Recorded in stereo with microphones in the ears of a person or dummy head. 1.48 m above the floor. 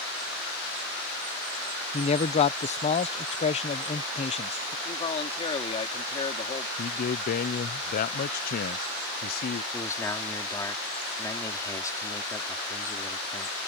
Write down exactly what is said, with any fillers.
He never dropped the smallest expression of impatience. Involuntarily, I compared the whole... He gave Banyan that much chance. You see, it was now near dark, and I made haste to make up a flimsy little tent.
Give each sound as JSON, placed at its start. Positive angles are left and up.
{"t": 1.9, "sound": "a man speaking", "side_deg": 35}
{"t": 4.8, "sound": "a man speaking", "side_deg": 30}
{"t": 6.8, "sound": "a man speaking", "side_deg": 50}
{"t": 9.7, "sound": "a man speaking", "side_deg": 15}